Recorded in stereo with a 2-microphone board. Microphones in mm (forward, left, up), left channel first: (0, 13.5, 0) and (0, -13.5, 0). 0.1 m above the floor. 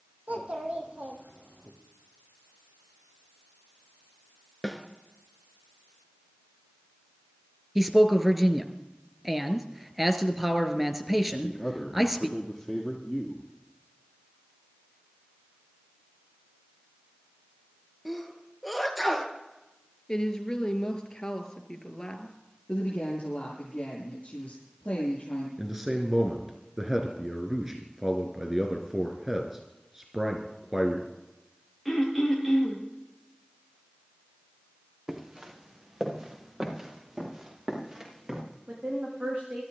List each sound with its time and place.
0.3 s a child speaking: 65° right (ahead or behind), 3 m
4.6 s a snare drum: 5° left (ahead or behind), 1.6 m
7.8 s a man speaking: 5° right (ahead or behind), 1.5 m
11.3 s a man speaking: centre (ahead or behind), 2.5 m
18.1 s a sneeze: 5° right (ahead or behind), 2.5 m
20.1 s a woman speaking: 25° left (ahead or behind), 1.8 m
22.7 s a woman speaking: 55° left (ahead or behind), 6 m
25.6 s a man speaking: 15° right (ahead or behind), 1.6 m
31.9 s throat clearing: centre (ahead or behind), 7 m
35.1 s footsteps: 25° right (ahead or behind), 2.5 m; by 38.4 s 35° right (ahead or behind), 5.5 m
38.7 s a woman speaking: 70° right (ahead or behind), 7.5 m